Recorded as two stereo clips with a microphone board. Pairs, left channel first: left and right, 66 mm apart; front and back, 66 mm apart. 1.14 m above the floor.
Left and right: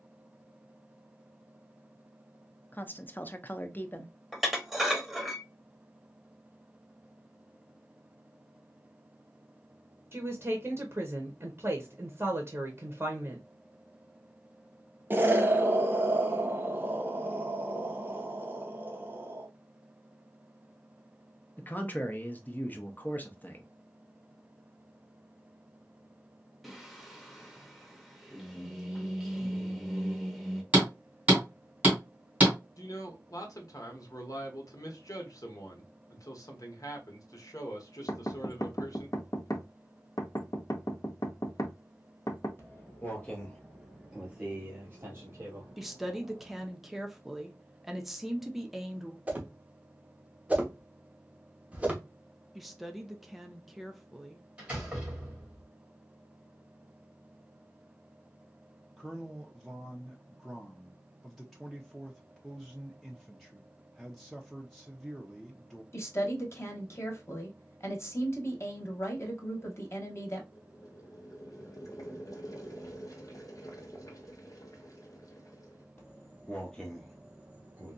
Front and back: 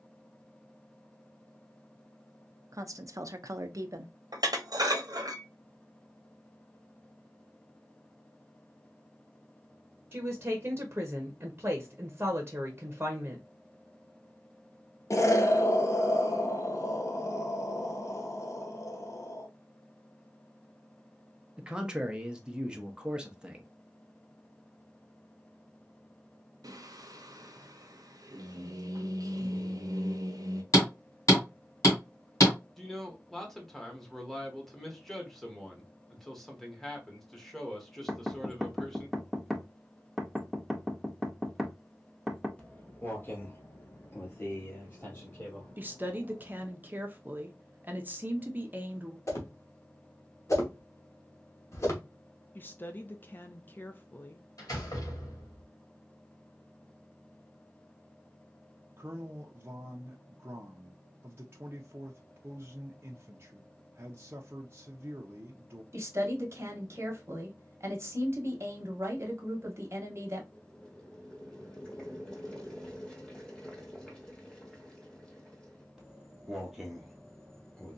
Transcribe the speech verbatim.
Constance felt her color deepen. She was taken to prison and placed in solitary confinement. The contrary is the usual course of things. You know, lots of times we're liable to misjudge someone until something happens to show us just the sort of a person. Walking with the extension cable. She studied the cannon carefully, and it seemed to be aimed. She studied the cannon carefully. Colonel von Braun of the twenty-fourth Posen Infantry had suffered severely. She studied the cannon carefully, and it seemed to be aimed right at a group of the enemy that. Walking with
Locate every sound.
2.7 s a woman speaking: 150° left, 0.5 m
4.3 s dishes clattering: straight behind, 0.8 m
10.1 s a woman speaking: 130° right, 0.7 m
15.1 s an explosion: 35° right, 0.6 m
21.6 s a man speaking: 115° left, 0.7 m
26.6 s singing: straight behind, 0.7 m
30.7 s hammering: 30° right, 1.9 m
32.8 s a man speaking: 85° left, 1.1 m
38.1 s knocking: 95° left, 0.6 m
42.6 s footsteps: 55° left, 1.4 m; by 46.8 s 60° right, 2.5 m
45.8 s a woman speaking: 175° right, 0.6 m
49.3 s a whoosh: 25° right, 1.0 m
52.5 s a woman speaking: straight ahead, 0.6 m
54.6 s a door slam: 20° right, 1.8 m
59.0 s a man speaking: 175° left, 0.6 m
65.9 s a woman speaking: 135° left, 1.0 m
70.5 s boiling: 75° left, 1.3 m
76.0 s footsteps: 105° left, 1.3 m; by 78.0 s 70° right, 1.3 m